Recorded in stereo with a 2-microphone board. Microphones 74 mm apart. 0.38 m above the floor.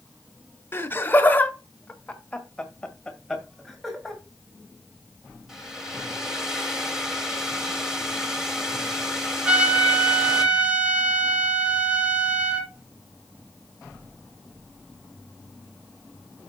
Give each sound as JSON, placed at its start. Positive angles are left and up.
{"t": 0.7, "sound": "laughter", "side_deg": 30, "distance_m": 1.2}
{"t": 5.5, "sound": "a hair dryer", "side_deg": -5, "distance_m": 2.0}
{"t": 9.4, "sound": "a trumpet", "side_deg": -20, "distance_m": 1.9}